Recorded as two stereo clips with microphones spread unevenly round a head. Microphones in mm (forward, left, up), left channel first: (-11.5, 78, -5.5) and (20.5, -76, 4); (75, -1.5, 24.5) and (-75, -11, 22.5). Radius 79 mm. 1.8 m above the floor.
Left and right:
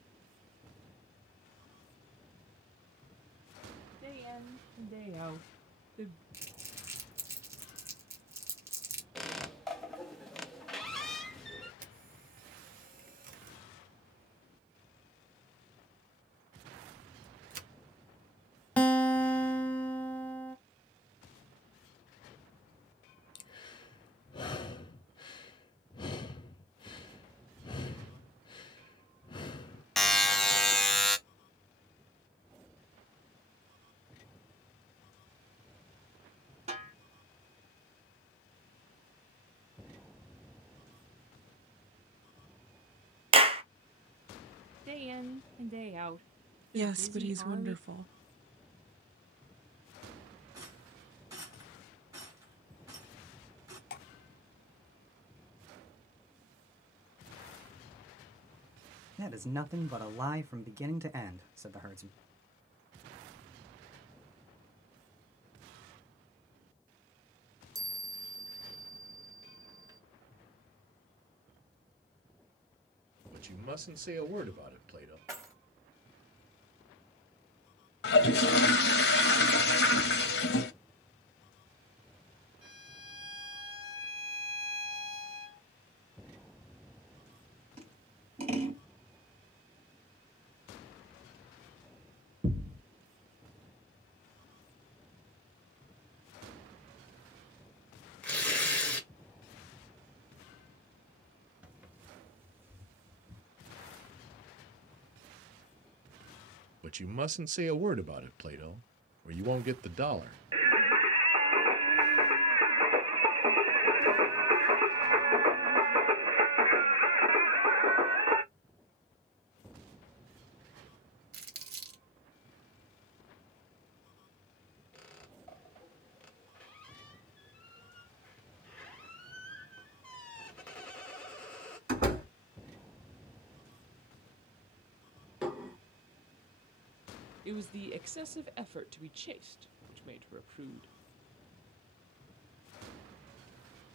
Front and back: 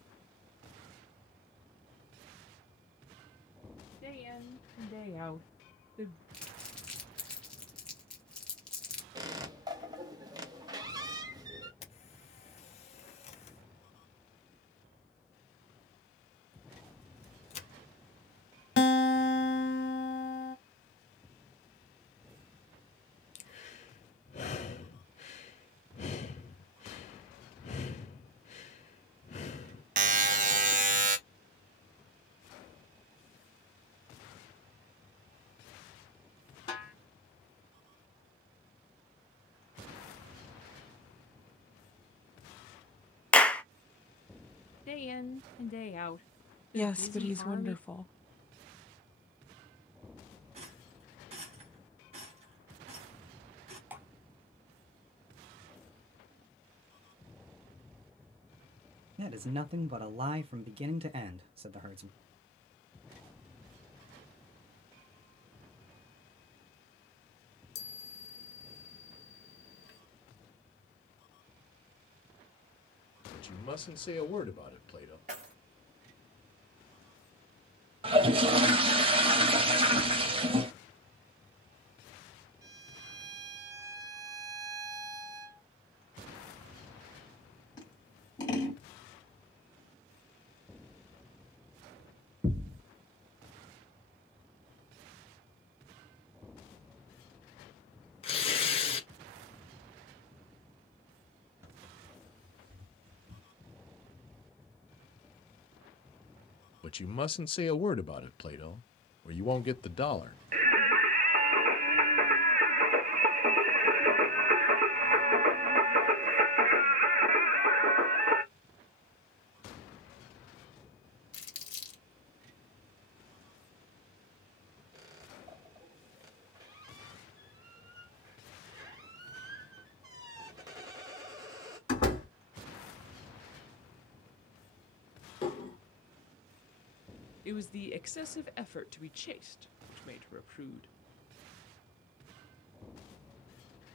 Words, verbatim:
Day in, day out. The Day in and day out. Yes, but he's army. Wonderful. That is nothing but a lie from beginning to end, said the herdsman. You mustn't say a word about it, Plato. But you mustn't say a word about it, Plato, or you won't get the dollar. It was the excessive effort to be chaste which made her a prude.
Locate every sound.
4.0 s a woman speaking: 25° right, 1.4 m; by 6.2 s 110° right, 1.0 m
6.3 s crumpling: 70° right, 1.3 m
9.2 s a squeak: 165° right, 0.8 m
11.8 s a camera shutter: 45° right, 1.0 m
18.8 s a guitar: 20° left, 1.0 m
23.4 s breathing: 45° left, 0.6 m
30.0 s a buzzer: 170° right, 0.7 m
36.7 s a snare drum: 50° right, 2.5 m
43.3 s a clap: 75° right, 0.6 m
44.9 s a woman speaking: 35° right, 0.7 m
46.8 s a woman speaking: 75° right, 0.5 m
50.5 s a rattle: 140° right, 2.5 m
53.9 s dripping: 105° left, 0.6 m
59.2 s a man speaking: 140° right, 0.7 m
67.8 s a chime: 10° right, 1.5 m
73.3 s a man speaking: 55° right, 1.5 m
75.3 s keys jangling: 145° right, 1.8 m
78.0 s a toilet flushing: 125° left, 0.8 m
82.6 s a violin: 115° right, 2 m
87.8 s scissors: 50° right, 2.5 m
92.4 s a thud: 110° right, 2 m
98.2 s tearing paper: 20° left, 1.8 m
101.6 s footsteps: 130° right, 1.8 m; by 103.4 s 145° right, 2.5 m
106.8 s a man speaking: 50° right, 0.5 m
110.5 s singing: 135° right, 1.2 m
121.3 s crumpling: 55° right, 2 m
124.9 s a squeak: straight behind, 1.5 m
131.9 s a door slam: 50° right, 2.5 m
135.4 s dishes clattering: 5° right, 1.0 m
137.4 s a woman speaking: 30° right, 0.6 m